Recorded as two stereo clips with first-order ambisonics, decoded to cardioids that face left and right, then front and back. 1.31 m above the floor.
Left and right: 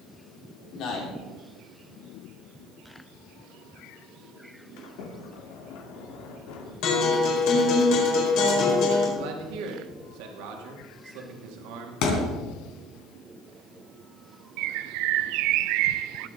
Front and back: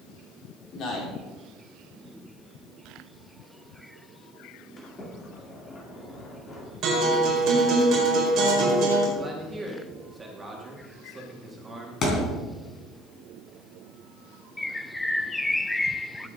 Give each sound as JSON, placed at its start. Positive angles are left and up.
{"t": 0.7, "sound": "a man speaking", "azimuth_deg": 50, "distance_m": 4.5}
{"t": 4.8, "sound": "a sliding door", "azimuth_deg": 70, "distance_m": 2.5}
{"t": 6.8, "sound": "a guitar", "azimuth_deg": 125, "distance_m": 5.0}
{"t": 9.2, "sound": "a man speaking", "azimuth_deg": -100, "distance_m": 2.0}
{"t": 12.0, "sound": "a thud", "azimuth_deg": 60, "distance_m": 3.5}
{"t": 14.6, "sound": "a bird", "azimuth_deg": -80, "distance_m": 0.5}